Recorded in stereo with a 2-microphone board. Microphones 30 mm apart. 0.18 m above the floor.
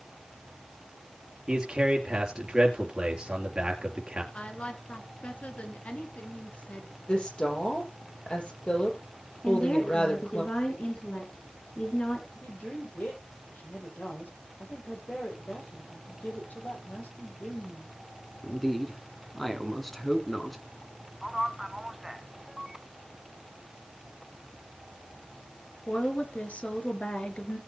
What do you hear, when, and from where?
1.5 s a man speaking: 30° right (ahead or behind), 3.5 m
4.3 s a woman speaking: 55° left (ahead or behind), 2.5 m
7.1 s a woman speaking: 45° left (ahead or behind), 5 m
9.4 s a woman speaking: 55° left (ahead or behind), 2.5 m
12.3 s a woman speaking: 70° left (ahead or behind), 6.5 m
18.4 s a man speaking: 10° left (ahead or behind), 2 m
21.2 s a man speaking: 15° right (ahead or behind), 1.4 m
25.9 s a woman speaking: 60° left (ahead or behind), 3 m